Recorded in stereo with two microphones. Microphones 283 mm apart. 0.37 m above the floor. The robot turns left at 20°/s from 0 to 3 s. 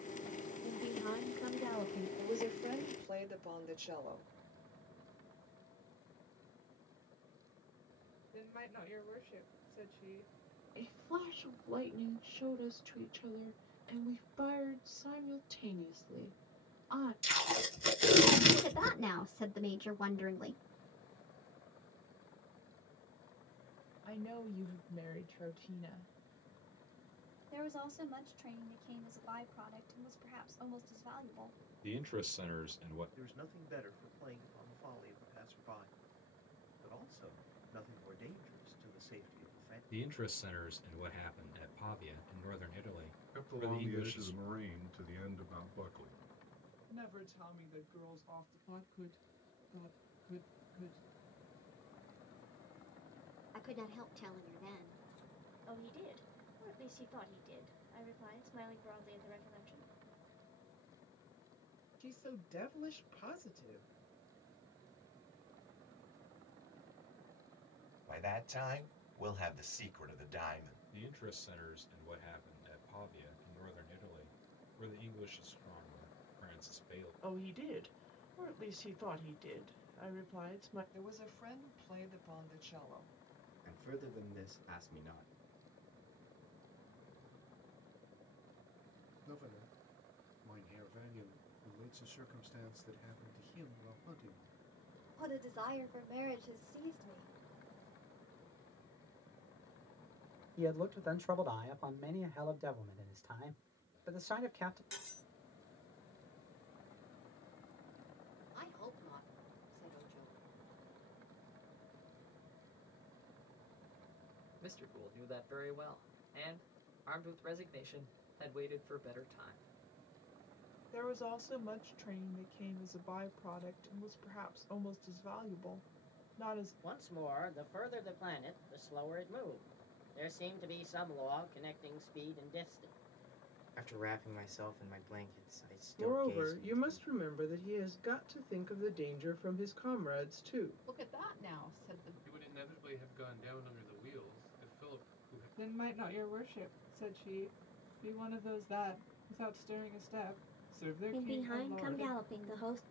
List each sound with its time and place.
0.6 s a woman speaking: 15° left (ahead or behind), 0.9 m; by 2.1 s 5° left (ahead or behind), 0.9 m
2.2 s a woman speaking: 25° right (ahead or behind), 1.1 m; by 4.3 s 30° right (ahead or behind), 1.1 m
8.3 s a woman speaking: 30° left (ahead or behind), 0.8 m
10.8 s a woman speaking: 15° right (ahead or behind), 1.2 m
17.2 s tape being pulled: 20° right (ahead or behind), 0.8 m
18.5 s a woman speaking: 15° left (ahead or behind), 1.2 m
24.1 s a woman speaking: 15° left (ahead or behind), 0.8 m
27.5 s a woman speaking: 15° right (ahead or behind), 1.6 m
31.8 s a man speaking: 25° right (ahead or behind), 0.8 m
33.1 s a man speaking: 40° right (ahead or behind), 1.2 m
39.9 s a man speaking: 30° left (ahead or behind), 1.1 m
43.3 s a man speaking: 50° right (ahead or behind), 1.8 m
46.9 s a woman speaking: 20° right (ahead or behind), 1.6 m
48.7 s a woman speaking: 20° left (ahead or behind), 1.0 m
53.5 s a woman speaking: centre (ahead or behind), 1.1 m
55.7 s a woman speaking: 5° right (ahead or behind), 1.3 m
62.0 s a woman speaking: 30° left (ahead or behind), 1.4 m
68.1 s a man speaking: 35° right (ahead or behind), 1.8 m
70.9 s a man speaking: 20° left (ahead or behind), 1.2 m
77.2 s a woman speaking: centre (ahead or behind), 1.2 m
80.9 s a woman speaking: centre (ahead or behind), 1.9 m
83.7 s a man speaking: 40° right (ahead or behind), 1.9 m
89.2 s a man speaking: 25° right (ahead or behind), 1.5 m
95.2 s a woman speaking: 15° right (ahead or behind), 1.1 m
100.6 s a man speaking: 10° right (ahead or behind), 0.8 m
104.9 s cutlery clinking: 70° right (ahead or behind), 1.0 m
108.5 s a woman speaking: 35° left (ahead or behind), 1.0 m
114.6 s a man speaking: 10° right (ahead or behind), 2.0 m
120.9 s a woman speaking: 10° left (ahead or behind), 0.8 m
126.8 s a man speaking: 10° left (ahead or behind), 0.9 m
133.8 s a man speaking: 10° left (ahead or behind), 1.2 m
136.0 s a woman speaking: 20° right (ahead or behind), 1.0 m
140.9 s a woman speaking: 25° right (ahead or behind), 1.6 m
142.2 s a man speaking: 50° right (ahead or behind), 1.5 m
145.6 s a woman speaking: 20° right (ahead or behind), 1.6 m
151.1 s a woman speaking: centre (ahead or behind), 0.9 m